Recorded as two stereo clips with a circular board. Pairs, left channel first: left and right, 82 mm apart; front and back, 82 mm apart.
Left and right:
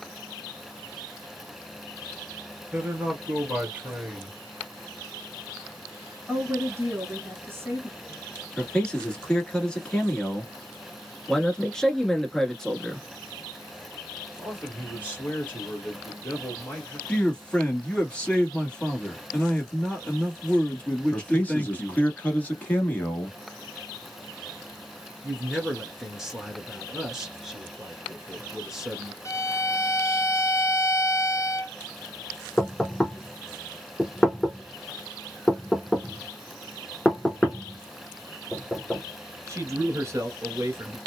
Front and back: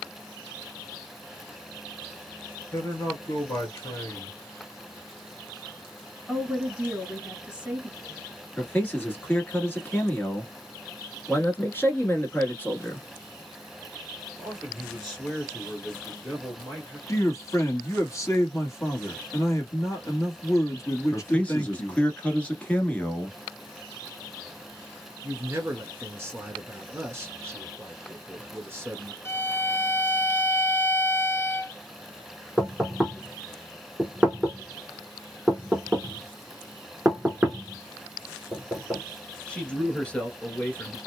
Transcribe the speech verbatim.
Better not go by train. Oh, what a deal we have to say to you. Her face is as clear-cut as a cameo. Why not make Shaggy Man the private soldier? Often he would swear to her that the devil might have... Dear friend, you have saved my father, and I have not enough words with which to thank you. Her face is as clear-cut as a cameo. You've never let things slide about us, she replied with a sudden... She drew herself away from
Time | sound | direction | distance
2.7 | a man speaking | 25° right | 1.6 m
6.3 | a woman speaking | 115° right | 1.3 m
8.6 | a man speaking | 30° left | 1.3 m
11.3 | a man speaking | 15° left | 1.2 m
14.4 | a man speaking | 70° left | 1.6 m
17.1 | a man speaking | 20° left | 1.5 m
21.1 | a man speaking | 50° left | 1.1 m
25.2 | a man speaking | 175° right | 1.5 m
29.2 | a violin | 50° left | 0.6 m
32.6 | knocking | 150° left | 1.2 m
39.5 | a man speaking | 65° right | 1.5 m